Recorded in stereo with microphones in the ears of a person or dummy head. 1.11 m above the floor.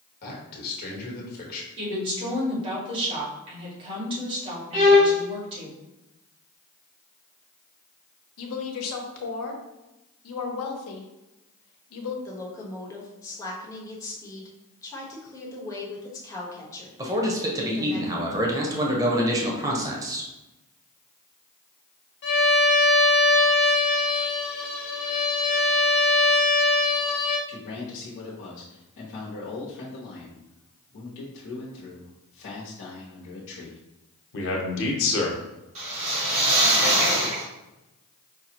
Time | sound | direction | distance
0.2 | a man speaking | 50° left (ahead or behind) | 1.4 m
1.8 | a woman speaking | 30° right (ahead or behind) | 1.9 m
4.7 | a violin | 25° right (ahead or behind) | 0.8 m
8.4 | a woman speaking | 80° left | 0.9 m
12.2 | a woman speaking | 15° left (ahead or behind) | 1.2 m
17.0 | a man speaking | 20° right (ahead or behind) | 0.7 m
22.2 | a violin | 45° left (ahead or behind) | 1.1 m
27.5 | a man speaking | 65° left (ahead or behind) | 1.1 m
34.3 | a man speaking | 65° left (ahead or behind) | 1.0 m
35.8 | a whoosh | 70° right (ahead or behind) | 1.7 m